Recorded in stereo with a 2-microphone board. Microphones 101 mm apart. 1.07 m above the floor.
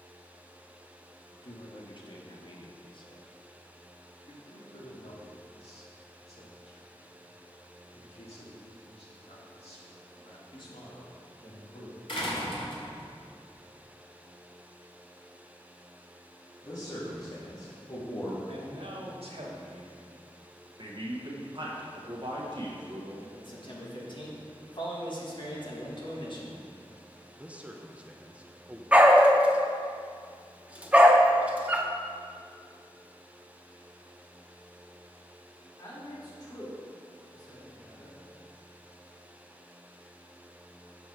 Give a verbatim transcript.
Do you understand the meaning of this? No, it's so much. The kids of the He's smart. This circumstance award and now tell me. Maybe you can plan to provide you. September fifteenth, following this experience, I went to a mission. This circumstance award.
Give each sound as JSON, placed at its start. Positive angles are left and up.
{"t": 1.3, "sound": "a man speaking", "side_deg": 50, "distance_m": 1.1}
{"t": 4.3, "sound": "a man speaking", "side_deg": 90, "distance_m": 1.9}
{"t": 10.5, "sound": "a man speaking", "side_deg": 55, "distance_m": 1.8}
{"t": 12.1, "sound": "a door slam", "side_deg": 55, "distance_m": 1.9}
{"t": 16.6, "sound": "a man speaking", "side_deg": 50, "distance_m": 1.9}
{"t": 18.5, "sound": "a man speaking", "side_deg": -80, "distance_m": 1.6}
{"t": 20.8, "sound": "a man speaking", "side_deg": -50, "distance_m": 1.0}
{"t": 23.4, "sound": "a man speaking", "side_deg": 50, "distance_m": 1.3}
{"t": 27.4, "sound": "a man speaking", "side_deg": -10, "distance_m": 0.5}
{"t": 28.9, "sound": "a dog barking", "side_deg": -15, "distance_m": 0.6}
{"t": 35.8, "sound": "a man speaking", "side_deg": 40, "distance_m": 2.5}